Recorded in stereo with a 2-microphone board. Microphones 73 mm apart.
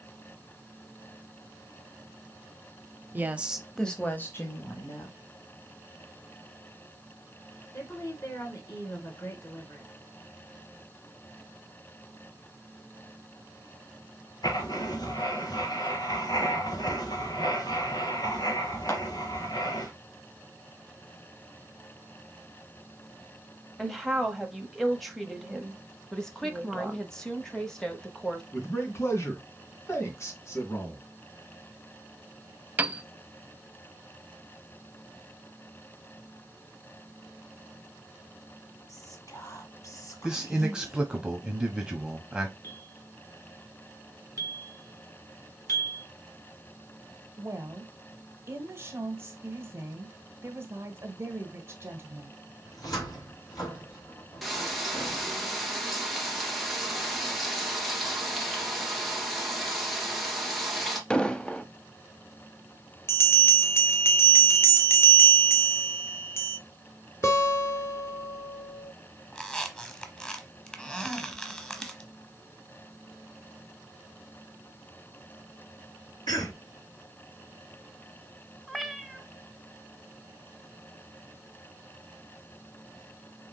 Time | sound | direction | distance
3.1 | a woman speaking | 25° right (ahead or behind) | 1.0 m
7.7 | a woman speaking | 50° left (ahead or behind) | 3 m
14.4 | writing | 65° left (ahead or behind) | 1.5 m
18.9 | a clap | 40° left (ahead or behind) | 2.5 m
23.8 | a woman speaking | centre (ahead or behind) | 1.3 m
26.1 | a woman speaking | 10° left (ahead or behind) | 1.2 m
28.5 | a man speaking | 40° left (ahead or behind) | 2.5 m
32.8 | a piano | 25° right (ahead or behind) | 0.5 m
38.9 | whispering | 50° left (ahead or behind) | 1.7 m
40.2 | a man speaking | 10° right (ahead or behind) | 1.1 m
42.6 | a bell | 55° left (ahead or behind) | 2.5 m
47.4 | a woman speaking | 35° right (ahead or behind) | 1.7 m
52.6 | a cupboard door | 55° left (ahead or behind) | 3 m
54.4 | frying | centre (ahead or behind) | 1.6 m
61.1 | an explosion | 15° left (ahead or behind) | 0.6 m
63.1 | a bell | 35° left (ahead or behind) | 1.1 m
67.2 | a guitar | 40° left (ahead or behind) | 1.4 m
69.3 | a squeak | 10° left (ahead or behind) | 1.2 m
76.3 | a cough | 65° left (ahead or behind) | 4 m
78.7 | a cat meowing | centre (ahead or behind) | 0.7 m